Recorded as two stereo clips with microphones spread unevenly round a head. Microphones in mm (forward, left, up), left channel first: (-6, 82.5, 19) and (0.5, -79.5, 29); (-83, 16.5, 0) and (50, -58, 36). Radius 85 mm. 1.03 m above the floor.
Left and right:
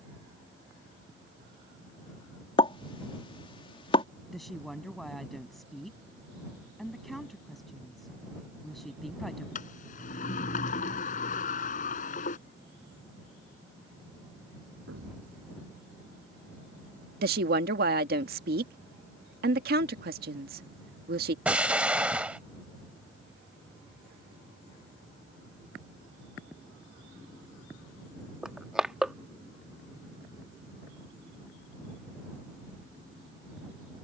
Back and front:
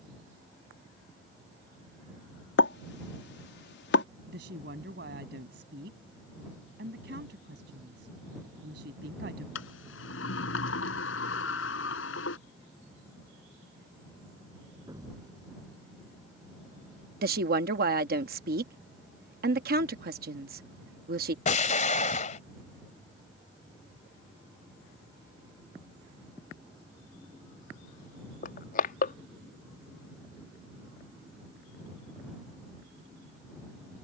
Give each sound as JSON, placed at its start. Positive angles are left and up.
{"t": 2.6, "sound": "a pop", "azimuth_deg": 155}
{"t": 4.3, "sound": "a woman speaking", "azimuth_deg": 0}
{"t": 9.6, "sound": "a sliding door", "azimuth_deg": 135}
{"t": 14.9, "sound": "an explosion", "azimuth_deg": -95}
{"t": 17.2, "sound": "a woman speaking", "azimuth_deg": -55}
{"t": 21.4, "sound": "an explosion", "azimuth_deg": -165}
{"t": 28.4, "sound": "crushing", "azimuth_deg": -175}